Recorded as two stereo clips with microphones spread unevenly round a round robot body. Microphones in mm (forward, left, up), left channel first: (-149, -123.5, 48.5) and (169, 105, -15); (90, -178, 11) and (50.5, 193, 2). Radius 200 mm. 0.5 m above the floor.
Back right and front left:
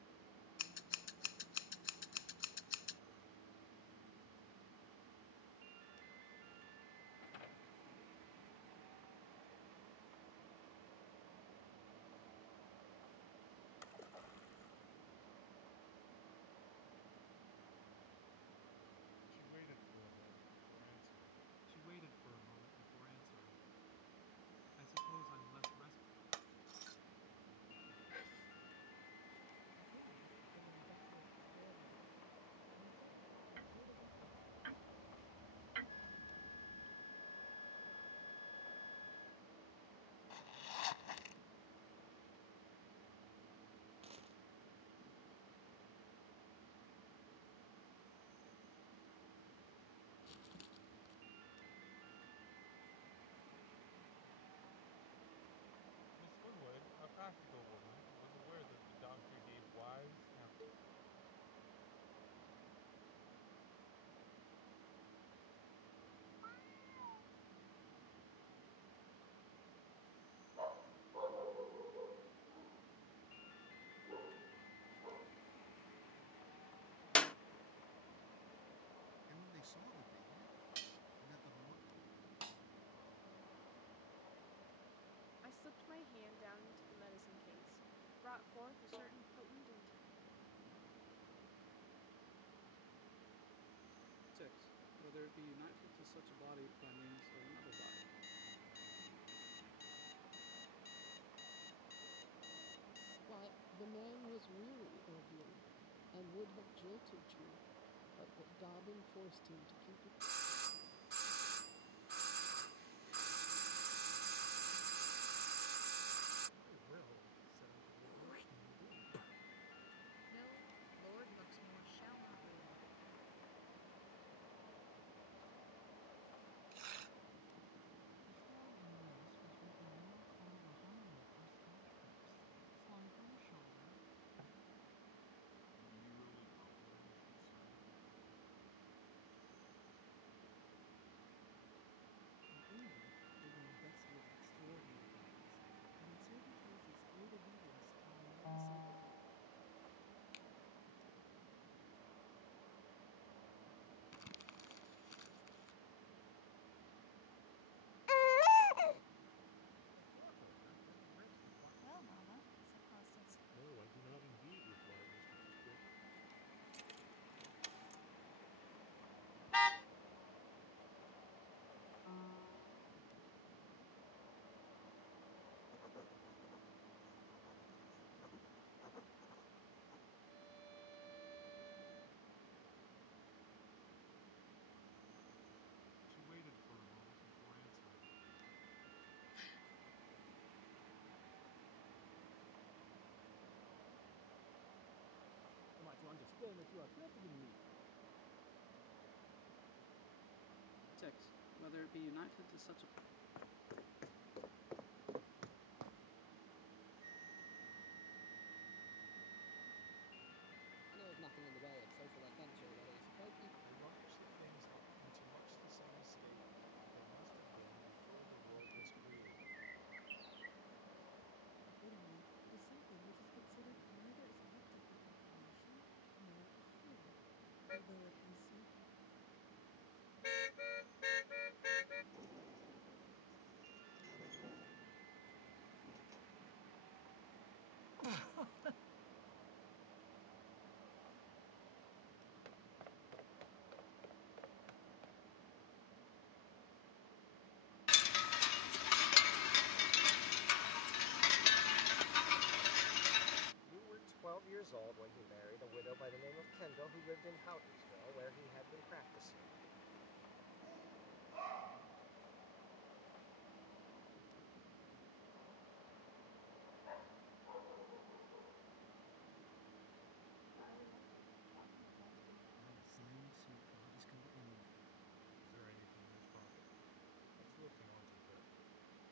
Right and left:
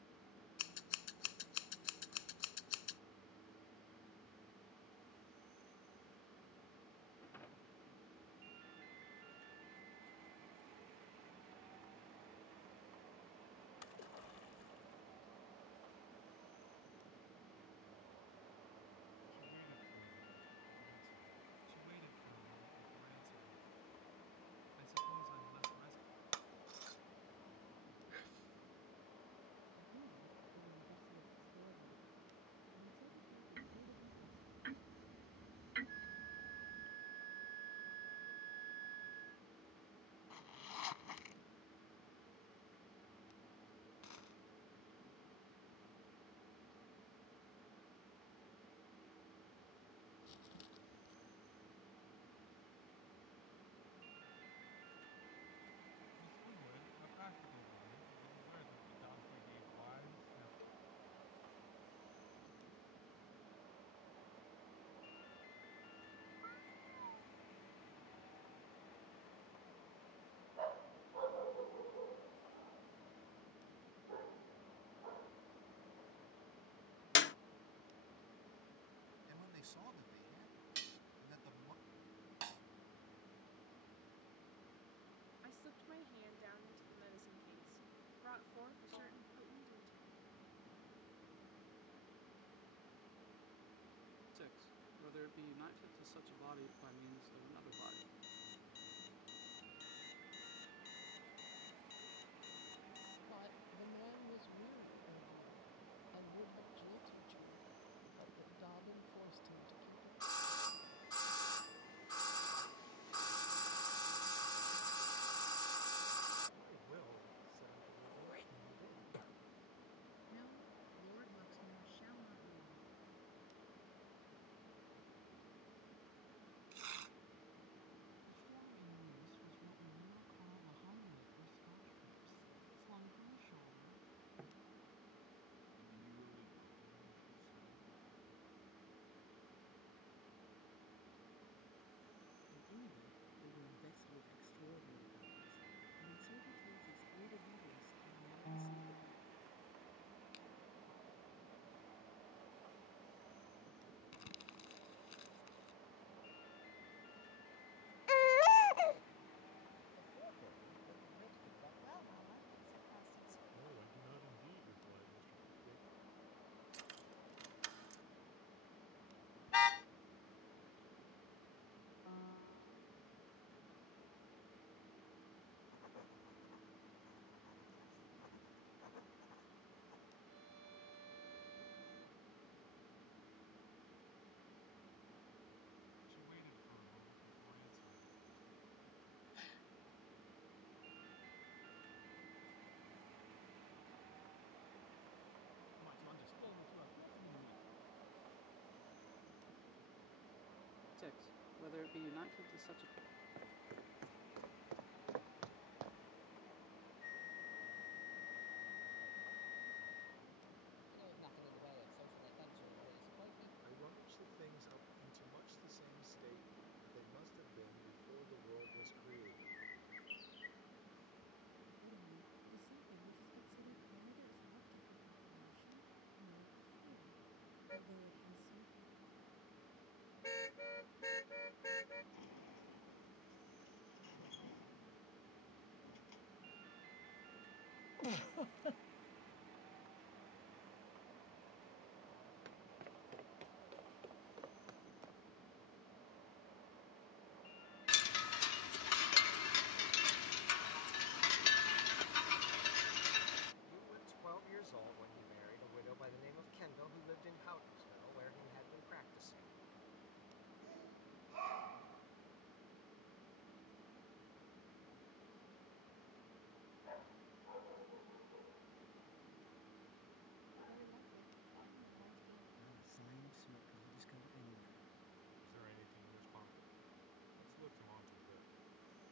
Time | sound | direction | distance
0.6 | scissors | 85° right | ?
7.2 | a rattle | 170° right | ?
13.8 | a splash | 60° right | ?
19.3 | a man speaking | 130° right | ?
21.7 | a man speaking | 125° left | ?
25.0 | breaking glass | 50° left | ?
28.1 | whispering | 140° left | ?
29.8 | a woman speaking | 55° left | ?
33.6 | ticking | 35° left | ?
35.9 | a flute | 140° left | ?
40.3 | a zipper | 130° right | ?
44.0 | a dropped coin | 40° right | ?
50.2 | crumpling | 90° right | ?
56.2 | a man speaking | 130° right | ?
60.6 | a cowbell | 45° right | ?
66.4 | a cat meowing | 35° left | ?
70.6 | a dog barking | 115° left | ?
77.2 | a clap | 45° right | ?
79.3 | a man speaking | 95° left | ?
80.8 | dishes clattering | 35° left | ?
82.4 | a snare drum | 110° left | ?
85.4 | a woman speaking | 110° left | ?
88.9 | a snare drum | 55° right | ?
94.3 | a man speaking | 80° left | ?
97.7 | an alarm clock | 75° right | ?
103.3 | a woman speaking | 65° right | ?
110.2 | a doorbell | 5° right | ?
116.6 | a man speaking | 80° left | ?
118.0 | throat clearing | 90° right | ?
120.3 | a woman speaking | 145° right | ?
126.7 | tearing paper | 60° left | ?
128.3 | a woman speaking | 80° left | ?
134.4 | knocking | 10° left | ?
135.8 | a man speaking | 160° left | ?
142.5 | a woman speaking | 25° right | ?
148.4 | a piano | 155° right | ?
150.3 | a finger snap | 120° right | ?
154.1 | crumpling | 60° right | ?
158.1 | a baby crying | 95° right | ?
159.9 | a man speaking | 15° right | ?
161.8 | a woman speaking | 65° right | ?
163.5 | a man speaking | 145° left | ?
166.7 | keys jangling | 85° left | ?
169.5 | a car horn | 55° right | ?
172.1 | a piano | 100° right | ?
175.7 | writing | 65° right | ?
180.3 | a violin | 50° left | ?
186.1 | a man speaking | 60° right | ?
189.3 | a gasp | 85° right | ?
195.8 | a man speaking | 50° right | ?
201.0 | a man speaking | straight behind | ?
203.0 | footsteps | 170° left | ?
207.0 | a flute | 15° right | ?
210.9 | a man speaking | 65° right | ?
213.6 | a man speaking | 55° left | ?
218.6 | a bird | 30° right | ?
221.7 | a woman speaking | 155° left | ?
227.7 | a car horn | 165° right | ?
232.1 | a sliding door | 50° right | ?
238.0 | a giggle | 10° right | ?
242.4 | footsteps | 35° left | ?
247.9 | a chime | 105° right | ?
253.7 | a man speaking | 60° right | ?
260.6 | a shout | 65° left | ?
266.9 | a dog barking | 115° right | ?
270.7 | a woman speaking | 65° left | ?
272.6 | a man speaking | 25° right | ?
275.4 | a man speaking | 90° left | ?